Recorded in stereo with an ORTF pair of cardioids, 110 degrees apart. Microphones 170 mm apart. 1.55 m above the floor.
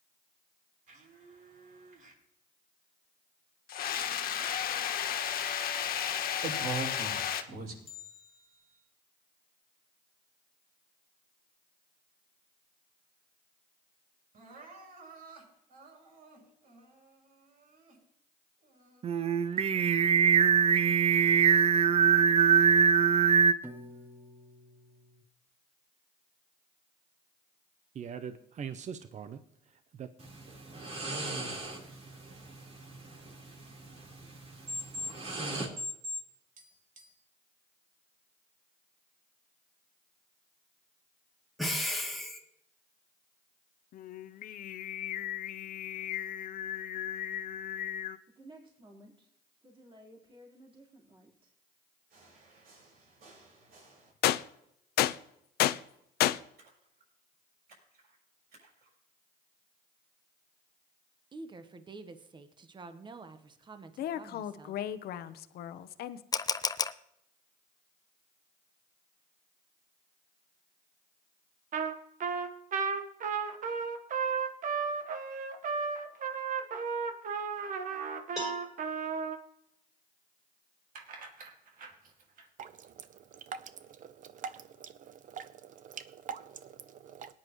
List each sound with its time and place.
0.9 s a blender: 55° right, 5.5 m
3.7 s a scream: 60° left, 1.6 m
6.4 s a woman speaking: 65° right, 6 m
7.8 s a bell: 30° left, 2 m
14.3 s crying: 55° right, 6 m
19.0 s singing: 35° right, 0.6 m
23.6 s a piano: 15° right, 1.0 m
27.9 s a man speaking: 45° right, 0.8 m
30.2 s snoring: 40° right, 4 m
34.7 s an alarm clock: 55° right, 5.5 m
36.6 s tapping: 55° right, 2.5 m
41.6 s breathing: straight ahead, 2 m
43.9 s singing: 55° left, 0.7 m
48.3 s a woman speaking: 30° right, 4.5 m
52.1 s footsteps: 65° right, 5.5 m
54.2 s a gunshot: 70° left, 0.6 m
56.6 s a splash: 65° right, 7 m
61.3 s a woman speaking: 30° right, 1.2 m
64.0 s a woman speaking: 70° left, 1.0 m
66.3 s a camera shutter: 25° left, 0.6 m
71.7 s a trumpet: 50° right, 1.4 m
78.4 s a cowbell: 5° right, 4 m
81.0 s keys jangling: 55° right, 2.5 m
82.6 s dripping: 55° right, 0.8 m